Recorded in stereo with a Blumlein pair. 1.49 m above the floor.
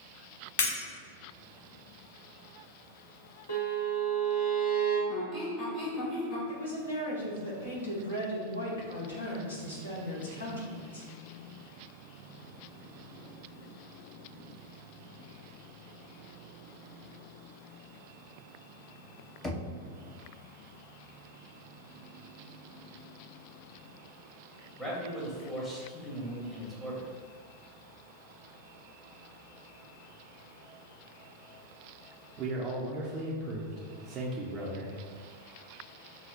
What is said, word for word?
It was a narrative that painted red and white by turns the Spaniard's countenance. Rapidly with a force keeping the moon in its orbit. We are all wonderfully improved. Thank you, brother.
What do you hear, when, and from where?
0.6 s breaking glass: 55° left, 2.0 m
3.5 s a violin: 65° left, 1.5 m
5.1 s a squeak: 30° left, 1.4 m
6.5 s a woman speaking: 65° left, 1.4 m
19.4 s knocking: 20° left, 0.7 m
24.8 s a man speaking: 15° left, 1.2 m
32.4 s a man speaking: 30° right, 0.6 m